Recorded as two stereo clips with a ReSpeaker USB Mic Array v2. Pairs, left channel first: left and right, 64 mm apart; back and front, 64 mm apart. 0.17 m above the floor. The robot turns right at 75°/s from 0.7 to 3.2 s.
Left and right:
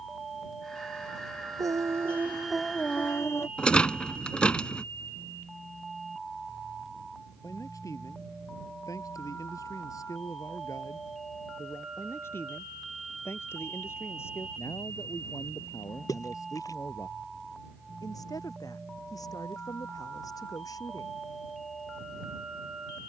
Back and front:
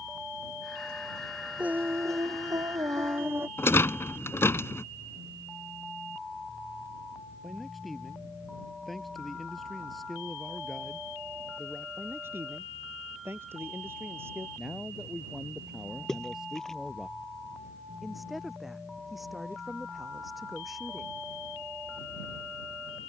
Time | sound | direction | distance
1.6 | singing | 70° right | ?
3.6 | a rattle | 160° left | ?
7.4 | a man speaking | 90° left | ?
12.0 | a man speaking | 45° left | ?
14.6 | a man speaking | 80° left | ?
16.1 | a splash | 95° left | ?
18.0 | a woman speaking | 85° left | ?